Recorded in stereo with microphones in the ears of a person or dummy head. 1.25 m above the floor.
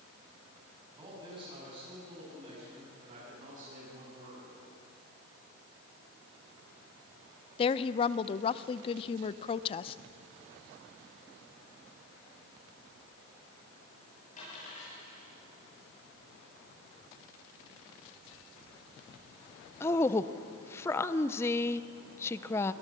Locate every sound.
0.9 s a man speaking: 20° right (ahead or behind), 8.5 m; by 4.5 s 50° right (ahead or behind), 10.5 m
7.6 s a woman speaking: 30° left (ahead or behind), 0.5 m
14.4 s a dropped coin: 45° left (ahead or behind), 10 m
19.8 s a woman speaking: 15° left (ahead or behind), 0.5 m